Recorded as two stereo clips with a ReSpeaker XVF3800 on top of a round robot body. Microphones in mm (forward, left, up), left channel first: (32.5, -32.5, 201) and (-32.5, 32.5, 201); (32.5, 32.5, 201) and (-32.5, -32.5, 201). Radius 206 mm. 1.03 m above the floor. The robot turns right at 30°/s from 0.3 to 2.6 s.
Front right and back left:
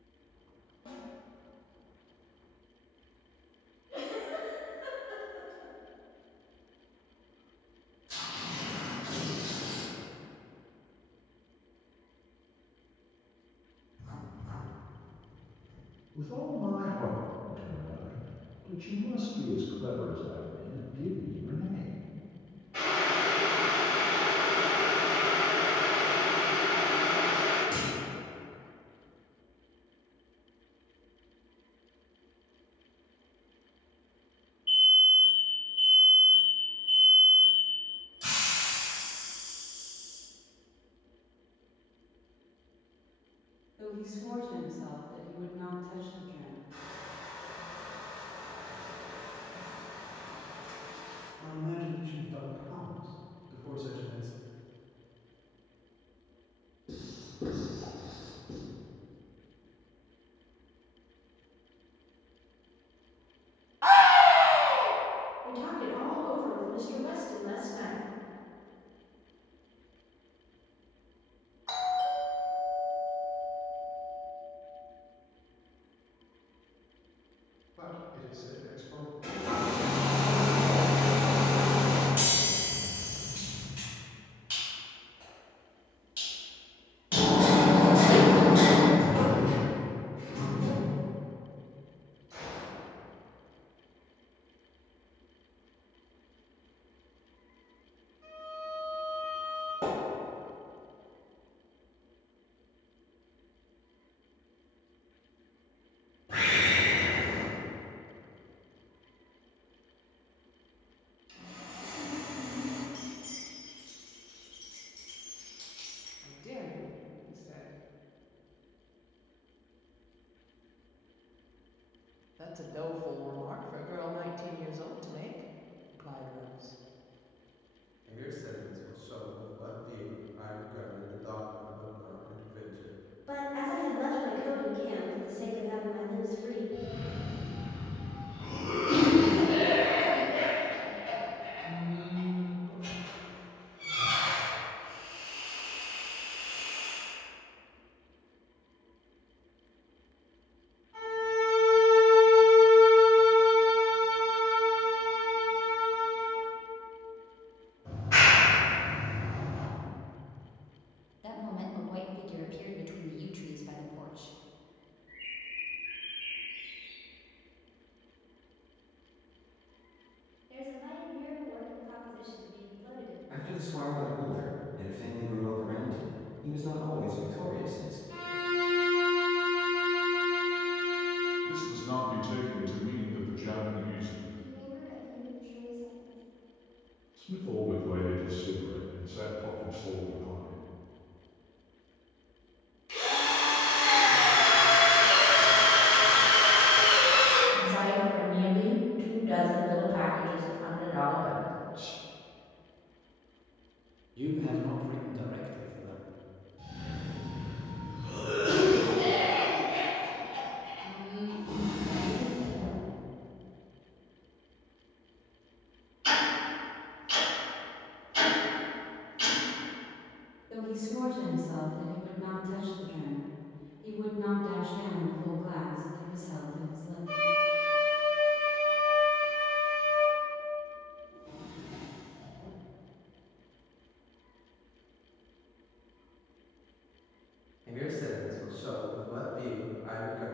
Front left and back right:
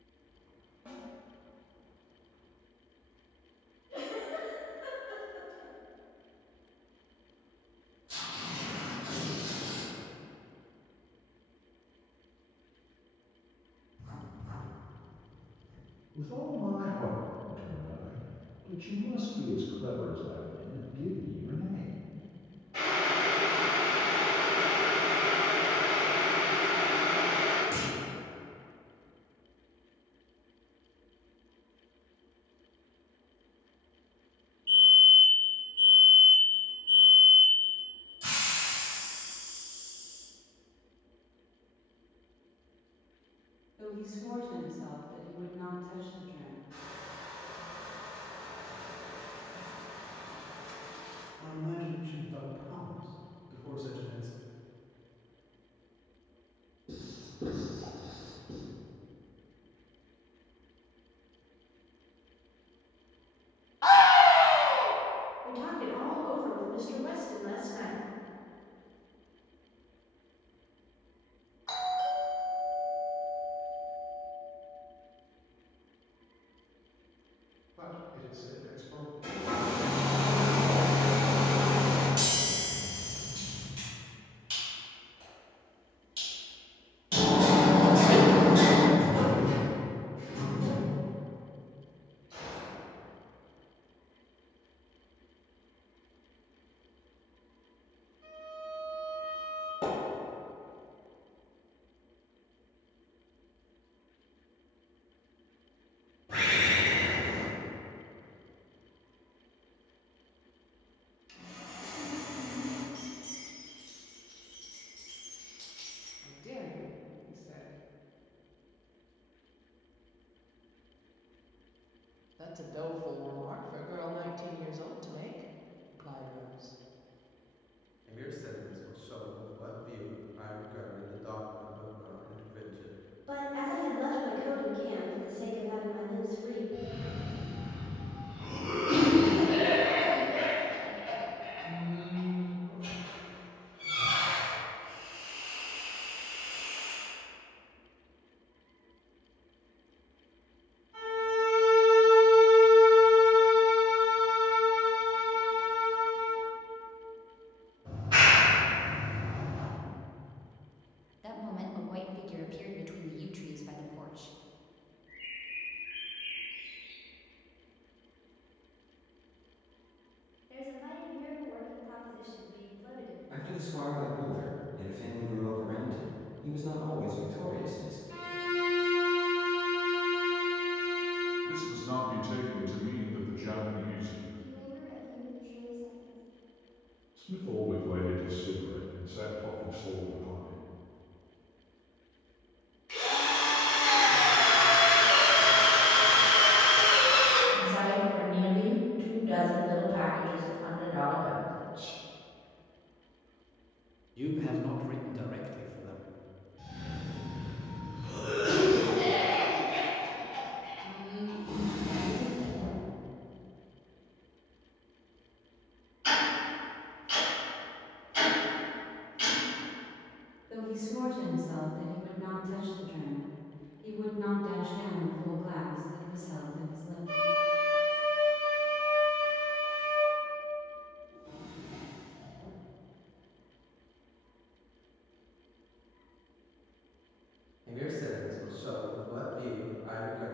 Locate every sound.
0.8 s a snare drum: 60° right, 0.8 m; by 1.1 s 55° right, 0.8 m
3.9 s a giggle: 20° left, 0.6 m
8.1 s tearing paper: 170° right, 1.1 m
14.0 s writing: 110° right, 1.4 m
16.1 s a man speaking: 130° right, 1.0 m
22.7 s boiling: 160° right, 0.7 m
27.7 s a clunk: 75° right, 0.8 m
34.7 s a fire alarm: 85° left, 1.2 m
38.2 s a hiss: 145° right, 1.3 m
43.8 s a woman speaking: 10° right, 0.8 m
46.7 s crushing: 120° left, 0.8 m
51.4 s a man speaking: 175° left, 1.3 m
56.9 s writing: 135° right, 0.7 m
63.8 s a scream: 85° left, 0.5 m
65.4 s a woman speaking: 35° right, 0.9 m
71.7 s a doorbell: 90° left, 1.0 m
77.8 s a man speaking: 85° right, 1.0 m
79.2 s a hair dryer: 155° right, 0.5 m
82.2 s a chime: 160° right, 0.7 m
83.8 s a finger snap: 155° right, 1.4 m
87.1 s hammering: 70° right, 1.0 m
89.0 s a drawer: 170° right, 1.2 m
92.3 s a gunshot: 170° right, 0.7 m
98.2 s a violin: 165° right, 0.5 m
99.8 s a splash: 15° left, 0.5 m
106.3 s a bird: 15° right, 0.7 m
111.3 s sawing: 130° left, 0.8 m
112.9 s keys jangling: 20° right, 0.9 m
116.2 s a woman speaking: 5° right, 0.5 m
122.4 s a woman speaking: 170° right, 0.5 m
128.1 s a man speaking: 150° left, 0.8 m
133.3 s a woman speaking: 105° right, 1.1 m
136.7 s a cough: 55° right, 0.9 m
142.7 s a squeak: 150° right, 0.8 m
144.8 s a hiss: 60° right, 1.0 m
150.9 s a violin: 140° right, 0.6 m
157.8 s a clap: 100° right, 1.0 m
161.2 s a woman speaking: 45° right, 0.5 m
165.1 s a bird: 80° right, 1.0 m
170.5 s a woman speaking: 110° left, 0.6 m
173.3 s a man speaking: 150° right, 0.8 m
178.1 s a violin: 170° left, 1.0 m
181.4 s a man speaking: 70° right, 0.7 m
184.4 s a woman speaking: 100° right, 1.7 m
187.2 s a man speaking: 125° right, 0.9 m
192.9 s a drill: 35° right, 0.7 m
197.5 s a woman speaking: 115° right, 1.1 m
201.7 s whispering: 120° right, 1.3 m
204.2 s a man speaking: 130° left, 0.6 m
206.6 s a cough: 135° left, 0.9 m
211.3 s a drawer: 105° left, 1.2 m
216.0 s ticking: 155° left, 1.0 m
220.5 s a woman speaking: 30° right, 0.9 m
227.1 s a flute: 160° right, 0.7 m
231.1 s a drawer: 165° right, 1.5 m
237.7 s a man speaking: 120° right, 0.8 m